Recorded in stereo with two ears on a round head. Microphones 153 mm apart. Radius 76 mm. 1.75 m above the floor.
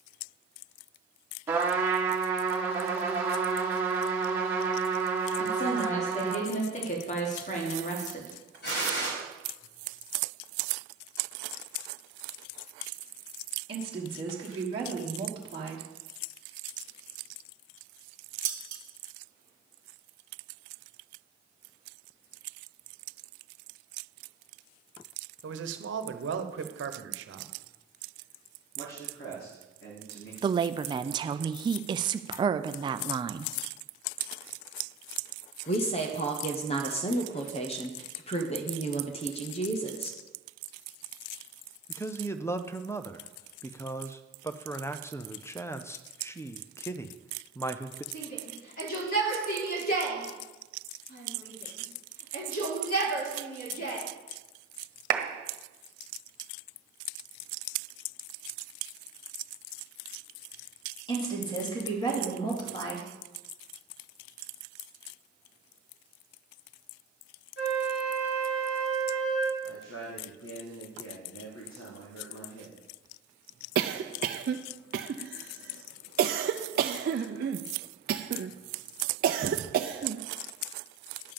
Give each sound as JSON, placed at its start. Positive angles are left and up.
{"t": 1.5, "sound": "a trumpet", "side_deg": -15, "distance_m": 1.9}
{"t": 5.4, "sound": "a woman speaking", "side_deg": 40, "distance_m": 2.0}
{"t": 8.6, "sound": "a gunshot", "side_deg": 70, "distance_m": 4.5}
{"t": 13.7, "sound": "a woman speaking", "side_deg": -30, "distance_m": 1.3}
{"t": 18.4, "sound": "dishes clattering", "side_deg": -35, "distance_m": 1.7}
{"t": 25.4, "sound": "a man speaking", "side_deg": -75, "distance_m": 1.1}
{"t": 28.8, "sound": "a man speaking", "side_deg": 55, "distance_m": 3.0}
{"t": 30.4, "sound": "a woman speaking", "side_deg": -25, "distance_m": 0.5}
{"t": 35.7, "sound": "a woman speaking", "side_deg": 35, "distance_m": 1.0}
{"t": 41.9, "sound": "a man speaking", "side_deg": 15, "distance_m": 0.6}
{"t": 48.1, "sound": "a shout", "side_deg": 55, "distance_m": 3.5}
{"t": 55.1, "sound": "a clap", "side_deg": -45, "distance_m": 1.4}
{"t": 61.1, "sound": "a woman speaking", "side_deg": 25, "distance_m": 3.0}
{"t": 67.6, "sound": "a flute", "side_deg": 65, "distance_m": 3.0}
{"t": 69.6, "sound": "a man speaking", "side_deg": 80, "distance_m": 2.0}
{"t": 73.8, "sound": "a cough", "side_deg": -55, "distance_m": 0.6}